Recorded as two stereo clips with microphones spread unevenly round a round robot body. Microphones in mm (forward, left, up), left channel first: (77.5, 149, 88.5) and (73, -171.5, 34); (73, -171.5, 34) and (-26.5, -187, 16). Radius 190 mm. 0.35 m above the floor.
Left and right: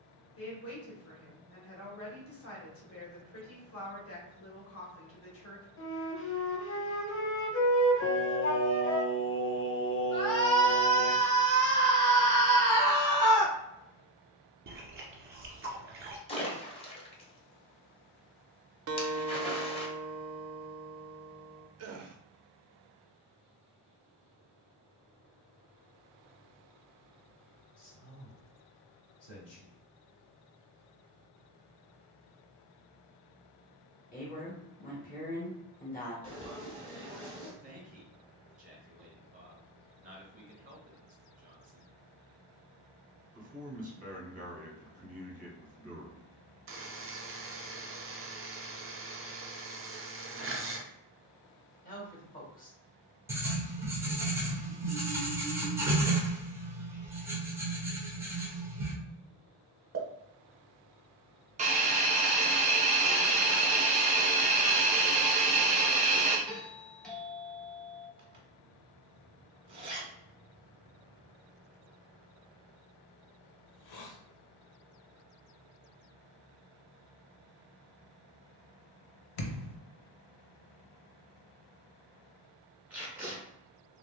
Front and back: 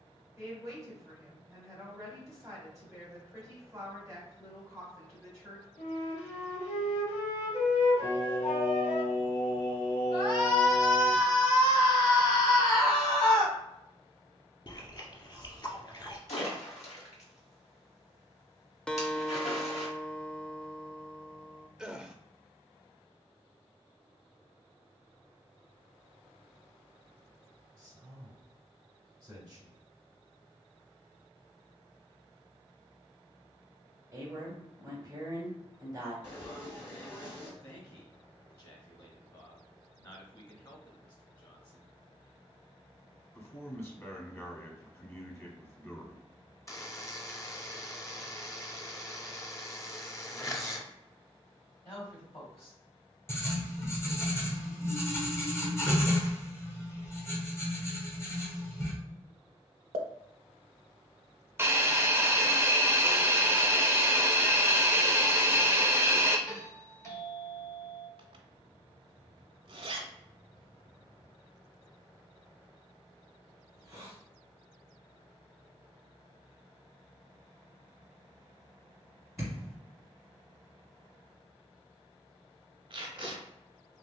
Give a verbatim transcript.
They had waited for him, and had already decided to bear the pretty flower-decked little coffin to the church. Said she. Abram went peering and died. Thank ye, ejaculated Bob. Not if we can help it, Mister Johnson. Before Miss Berengaria could communicate with Durham, now for the folks.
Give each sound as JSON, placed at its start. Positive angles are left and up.
{"t": 0.4, "sound": "a woman speaking", "azimuth_deg": 115, "distance_m": 1.5}
{"t": 5.8, "sound": "a flute", "azimuth_deg": 35, "distance_m": 1.1}
{"t": 8.0, "sound": "singing", "azimuth_deg": 45, "distance_m": 0.8}
{"t": 10.1, "sound": "a shout", "azimuth_deg": 5, "distance_m": 1.0}
{"t": 14.7, "sound": "chewing", "azimuth_deg": -40, "distance_m": 1.7}
{"t": 16.3, "sound": "a splash", "azimuth_deg": 10, "distance_m": 1.1}
{"t": 18.9, "sound": "a guitar", "azimuth_deg": -80, "distance_m": 0.5}
{"t": 21.8, "sound": "a gasp", "azimuth_deg": -95, "distance_m": 0.6}
{"t": 27.8, "sound": "a man speaking", "azimuth_deg": 120, "distance_m": 1.5}
{"t": 34.1, "sound": "a man speaking", "azimuth_deg": 155, "distance_m": 1.6}
{"t": 36.2, "sound": "frying", "azimuth_deg": -15, "distance_m": 1.9}
{"t": 37.6, "sound": "a man speaking", "azimuth_deg": -35, "distance_m": 1.7}
{"t": 43.3, "sound": "a man speaking", "azimuth_deg": -60, "distance_m": 1.3}
{"t": 46.7, "sound": "a buzzer", "azimuth_deg": -60, "distance_m": 0.9}
{"t": 51.9, "sound": "a woman speaking", "azimuth_deg": 25, "distance_m": 1.7}
{"t": 53.3, "sound": "writing", "azimuth_deg": -45, "distance_m": 1.1}
{"t": 59.9, "sound": "a pop", "azimuth_deg": -145, "distance_m": 0.6}
{"t": 61.6, "sound": "a hiss", "azimuth_deg": -130, "distance_m": 0.7}
{"t": 66.5, "sound": "a doorbell", "azimuth_deg": -25, "distance_m": 1.4}
{"t": 68.2, "sound": "a zipper", "azimuth_deg": -160, "distance_m": 0.6}
{"t": 73.7, "sound": "a hiss", "azimuth_deg": 105, "distance_m": 0.8}
{"t": 79.4, "sound": "a thud", "azimuth_deg": 90, "distance_m": 0.8}
{"t": 82.9, "sound": "tape being pulled", "azimuth_deg": -170, "distance_m": 1.4}